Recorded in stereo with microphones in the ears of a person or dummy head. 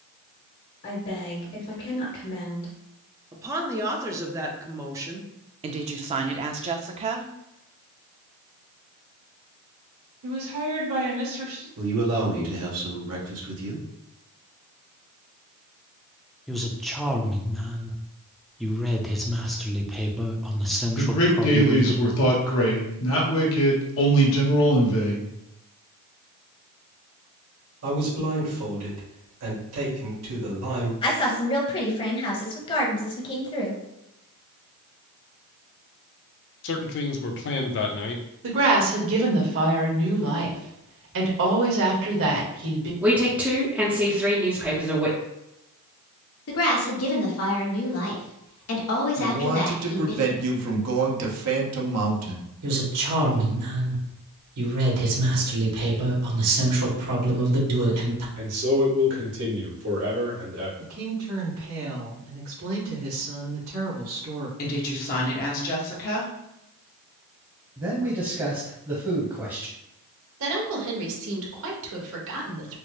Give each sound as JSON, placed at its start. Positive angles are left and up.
{"t": 0.8, "sound": "a woman speaking", "side_deg": 50, "distance_m": 1.4}
{"t": 3.3, "sound": "a woman speaking", "side_deg": -15, "distance_m": 0.6}
{"t": 5.6, "sound": "a woman speaking", "side_deg": -35, "distance_m": 0.5}
{"t": 10.2, "sound": "a woman speaking", "side_deg": -70, "distance_m": 1.4}
{"t": 11.8, "sound": "a man speaking", "side_deg": -75, "distance_m": 1.7}
{"t": 16.5, "sound": "a woman speaking", "side_deg": 0, "distance_m": 0.5}
{"t": 20.9, "sound": "a man speaking", "side_deg": 70, "distance_m": 1.3}
{"t": 27.8, "sound": "a man speaking", "side_deg": -75, "distance_m": 1.8}
{"t": 31.0, "sound": "a woman speaking", "side_deg": 30, "distance_m": 1.0}
{"t": 36.6, "sound": "a man speaking", "side_deg": 55, "distance_m": 0.6}
{"t": 38.4, "sound": "a woman speaking", "side_deg": -65, "distance_m": 1.4}
{"t": 43.0, "sound": "a woman speaking", "side_deg": -5, "distance_m": 0.6}
{"t": 46.5, "sound": "a woman speaking", "side_deg": 70, "distance_m": 1.1}
{"t": 49.2, "sound": "a man speaking", "side_deg": -80, "distance_m": 1.0}
{"t": 52.6, "sound": "a woman speaking", "side_deg": -85, "distance_m": 1.9}
{"t": 58.4, "sound": "a man speaking", "side_deg": -75, "distance_m": 1.9}
{"t": 60.8, "sound": "a woman speaking", "side_deg": -80, "distance_m": 1.7}
{"t": 64.6, "sound": "a woman speaking", "side_deg": 50, "distance_m": 1.0}
{"t": 67.8, "sound": "a man speaking", "side_deg": -20, "distance_m": 0.9}
{"t": 70.4, "sound": "a woman speaking", "side_deg": -70, "distance_m": 1.3}